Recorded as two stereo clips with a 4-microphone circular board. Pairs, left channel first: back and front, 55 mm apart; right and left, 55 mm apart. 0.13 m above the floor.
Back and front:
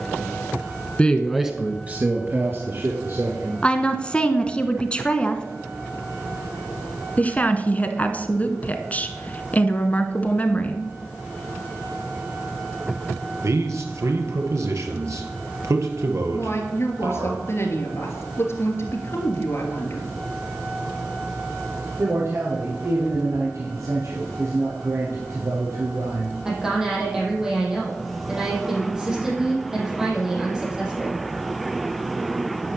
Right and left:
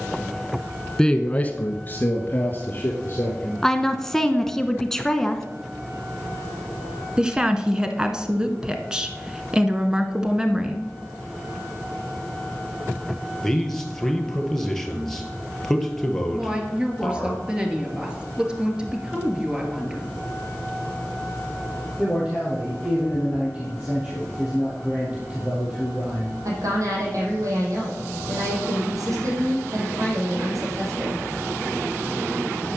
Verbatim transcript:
Big iceberg sailed past the ship this afternoon. I'm not saying that he would betray us. They found he had absolute pitch and a remarkable memory. These three propositions put to vote. Why, you're worse off than any of us. What's going to become of you, I wonder? Immortality, even in the nineteenth century, is not granted to those who rhyme. I've gone at it every way I know, and I have been consistently and finally unsuccessful.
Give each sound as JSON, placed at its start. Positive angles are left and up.
{"t": 1.0, "sound": "a man speaking", "azimuth_deg": -155, "distance_m": 1.1}
{"t": 3.6, "sound": "a woman speaking", "azimuth_deg": -160, "distance_m": 1.2}
{"t": 7.2, "sound": "a woman speaking", "azimuth_deg": 155, "distance_m": 1.3}
{"t": 13.4, "sound": "a man speaking", "azimuth_deg": -10, "distance_m": 2.5}
{"t": 16.3, "sound": "a woman speaking", "azimuth_deg": 160, "distance_m": 3.0}
{"t": 22.0, "sound": "a man speaking", "azimuth_deg": 20, "distance_m": 4.0}
{"t": 26.4, "sound": "a woman speaking", "azimuth_deg": 80, "distance_m": 5.5}